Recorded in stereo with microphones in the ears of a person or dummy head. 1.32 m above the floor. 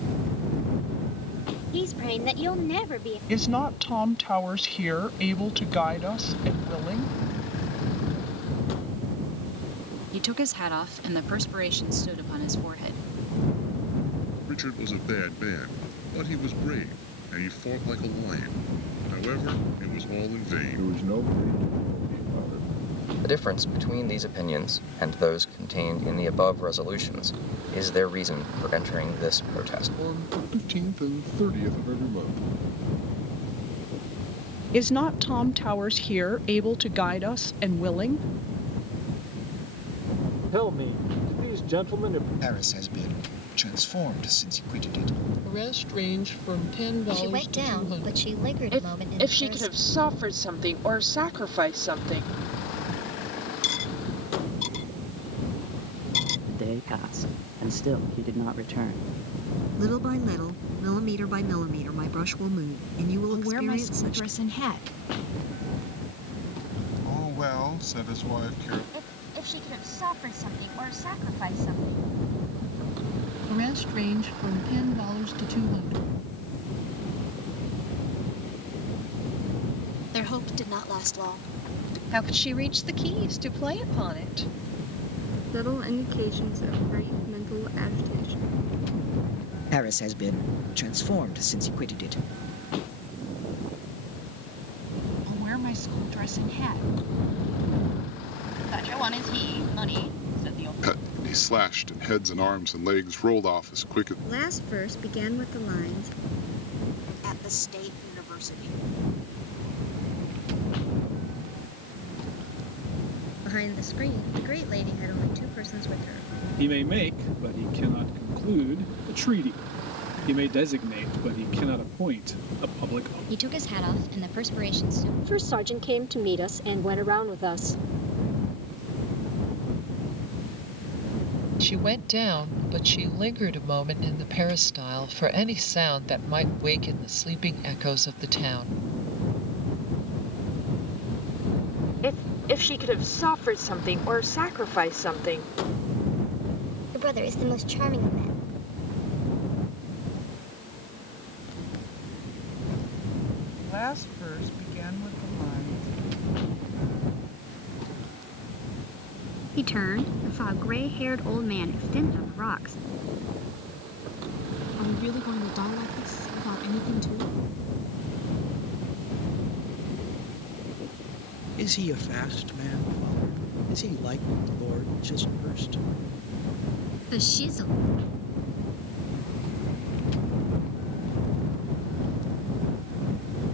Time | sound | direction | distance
1.7 | a woman speaking | 30° left (ahead or behind) | ?
3.3 | a woman speaking | 5° left (ahead or behind) | ?
10.1 | a woman speaking | 85° right | ?
14.5 | a man speaking | 85° left | ?
20.8 | a man speaking | 55° right (ahead or behind) | ?
23.2 | a man speaking | 25° left (ahead or behind) | ?
30.0 | a man speaking | 55° right (ahead or behind) | ?
34.7 | a woman speaking | 10° left (ahead or behind) | ?
40.5 | a man speaking | 35° right (ahead or behind) | ?
42.4 | a man speaking | 55° left (ahead or behind) | ?
45.5 | a woman speaking | 40° left (ahead or behind) | ?
47.1 | a woman speaking | 50° right (ahead or behind) | ?
48.7 | a woman speaking | 20° right (ahead or behind) | ?
53.6 | cutlery clinking | 45° left (ahead or behind) | ?
56.5 | a man speaking | 50° right (ahead or behind) | ?
59.8 | a woman speaking | 65° right (ahead or behind) | ?
63.3 | a woman speaking | 70° left (ahead or behind) | ?
67.0 | a man speaking | 60° left (ahead or behind) | ?
68.9 | a woman speaking | 25° right (ahead or behind) | ?
73.5 | a woman speaking | 50° right (ahead or behind) | ?
80.1 | a woman speaking | 75° left (ahead or behind) | ?
82.1 | a woman speaking | centre (ahead or behind) | ?
85.5 | a woman speaking | 20° right (ahead or behind) | ?
89.7 | a man speaking | 50° left (ahead or behind) | ?
95.3 | a woman speaking | 85° right | ?
98.7 | a man speaking | 15° left (ahead or behind) | ?
100.8 | a man speaking | 55° left (ahead or behind) | ?
104.2 | a woman speaking | 45° left (ahead or behind) | ?
107.2 | a woman speaking | 85° left | ?
113.5 | a woman speaking | 75° left (ahead or behind) | ?
116.6 | a man speaking | 55° right (ahead or behind) | ?
123.3 | a woman speaking | 55° right (ahead or behind) | ?
125.2 | a woman speaking | 35° right (ahead or behind) | ?
131.6 | a woman speaking | 45° right (ahead or behind) | ?
142.0 | a woman speaking | 10° left (ahead or behind) | ?
146.9 | a woman speaking | 50° right (ahead or behind) | ?
153.6 | a woman speaking | 10° left (ahead or behind) | ?
159.6 | a woman speaking | centre (ahead or behind) | ?
164.8 | a woman speaking | 80° left | ?
171.6 | a man speaking | 60° left (ahead or behind) | ?
177.1 | a woman speaking | 80° left | ?